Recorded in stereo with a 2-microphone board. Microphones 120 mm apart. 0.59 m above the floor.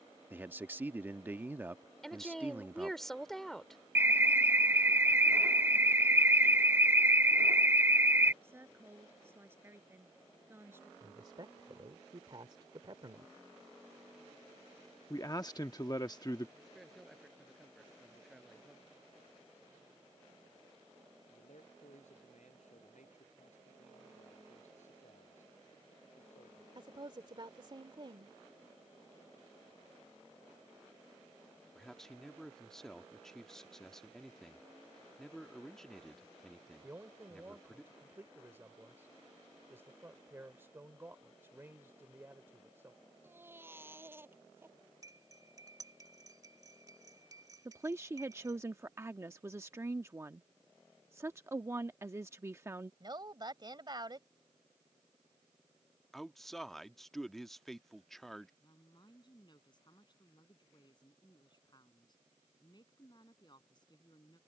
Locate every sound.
0.3 s a man speaking: 15° right (ahead or behind)
2.0 s a woman speaking: 5° left (ahead or behind)
4.0 s an alarm: 20° right (ahead or behind)
8.4 s a woman speaking: 20° right (ahead or behind)
11.0 s a man speaking: 40° right (ahead or behind)
15.1 s a man speaking: 35° left (ahead or behind)
16.6 s a man speaking: centre (ahead or behind)
21.3 s a man speaking: 85° left
26.8 s a woman speaking: 40° right (ahead or behind)
31.8 s a man speaking: 5° left (ahead or behind)
36.8 s a man speaking: 20° right (ahead or behind)
43.2 s a baby crying: 20° right (ahead or behind)
45.0 s cutlery clinking: 35° right (ahead or behind)
47.6 s a woman speaking: 25° right (ahead or behind)
53.0 s a woman speaking: 40° right (ahead or behind)
56.1 s a man speaking: centre (ahead or behind)
58.6 s a woman speaking: 40° left (ahead or behind)